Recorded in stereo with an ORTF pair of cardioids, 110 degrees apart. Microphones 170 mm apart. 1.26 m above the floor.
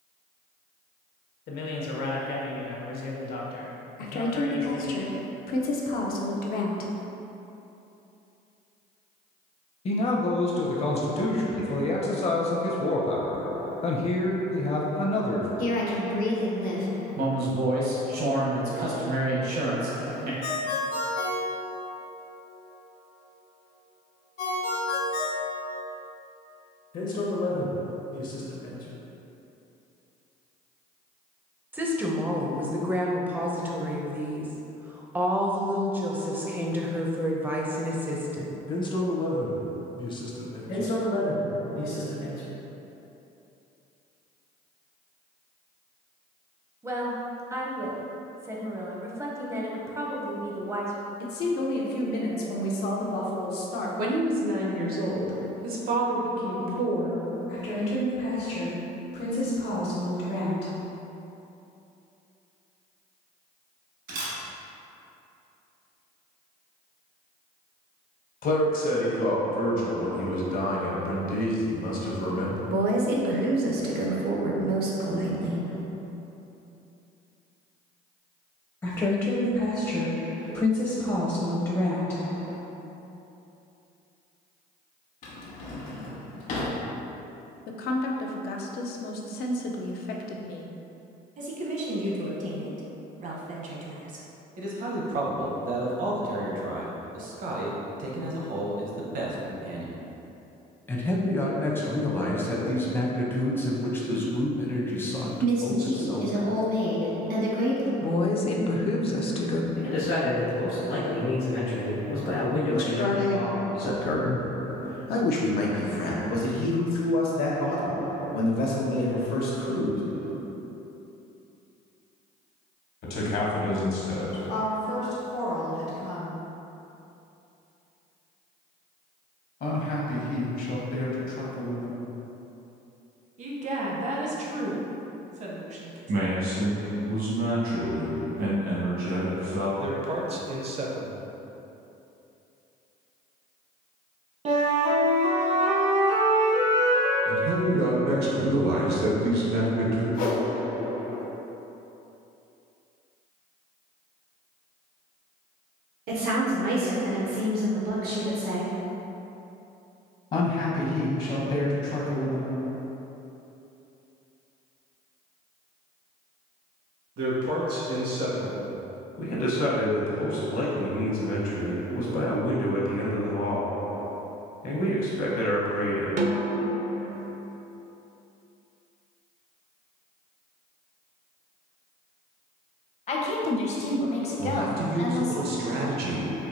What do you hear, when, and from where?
1.5 s a man speaking: 65° left, 0.9 m
4.0 s a woman speaking: 60° left, 0.6 m
9.8 s a man speaking: 40° left, 0.7 m
15.6 s a woman speaking: 60° left, 0.8 m
17.2 s a man speaking: 65° right, 1.1 m
20.4 s a ringtone: 65° left, 1.4 m
26.9 s a man speaking: 55° left, 0.8 m
31.7 s a woman speaking: 10° right, 0.6 m
38.7 s a man speaking: 30° left, 0.7 m
40.7 s a man speaking: 60° left, 1.0 m
46.8 s a woman speaking: 15° right, 0.6 m
51.2 s a woman speaking: 70° left, 0.8 m
54.0 s a woman speaking: 65° right, 0.9 m
57.5 s a woman speaking: 70° left, 1.1 m
64.1 s a camera shutter: 65° right, 1.3 m
68.4 s a man speaking: 55° left, 1.0 m
72.7 s a woman speaking: 70° right, 0.8 m
78.8 s a woman speaking: 15° left, 0.6 m
85.2 s a drawer: 55° left, 1.1 m
87.7 s a woman speaking: 70° left, 0.5 m
91.4 s a woman speaking: 50° right, 0.9 m
94.6 s a man speaking: 55° right, 0.9 m
100.9 s a man speaking: 15° left, 0.7 m
105.4 s a woman speaking: 65° right, 1.2 m
108.0 s a woman speaking: 35° left, 0.5 m
109.7 s a man speaking: 60° left, 1.3 m
112.7 s a man speaking: 65° left, 0.5 m
116.3 s a man speaking: 65° left, 1.0 m
123.0 s a man speaking: 65° left, 1.2 m
124.5 s a woman speaking: 70° left, 1.4 m
129.6 s a man speaking: 55° left, 1.0 m
133.4 s a woman speaking: 45° right, 0.8 m
136.1 s a man speaking: 65° right, 1.2 m
139.8 s a man speaking: 40° right, 0.6 m
144.4 s a flute: 40° right, 0.8 m
147.2 s a man speaking: 70° right, 1.0 m
150.1 s a whoosh: 55° left, 0.7 m
156.1 s a woman speaking: 65° right, 0.8 m
160.3 s a man speaking: 40° left, 0.8 m
167.2 s a man speaking: 70° right, 1.6 m
169.2 s a man speaking: 55° left, 1.1 m
176.2 s a snare drum: 45° right, 0.6 m
183.1 s a woman speaking: 40° left, 0.8 m
184.4 s a man speaking: 65° right, 0.9 m